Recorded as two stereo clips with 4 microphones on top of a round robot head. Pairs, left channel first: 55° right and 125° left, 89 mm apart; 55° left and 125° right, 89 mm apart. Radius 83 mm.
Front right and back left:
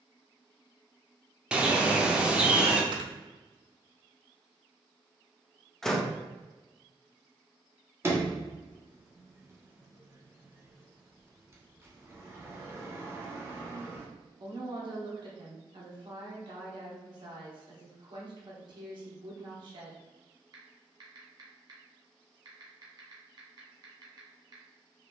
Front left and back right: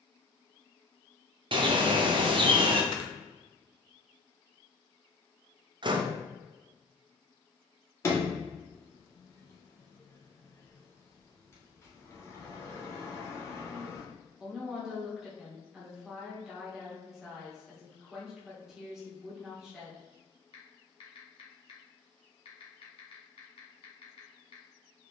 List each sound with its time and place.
1.5 s a bird: 155° right, 0.6 m
2.9 s snoring: 90° left, 0.6 m
5.8 s a door slam: 140° right, 0.6 m
8.0 s a sliding door: 90° left, 1.5 m
14.4 s a woman speaking: 150° left, 1.5 m
20.5 s typing on a keyboard: 80° left, 1.7 m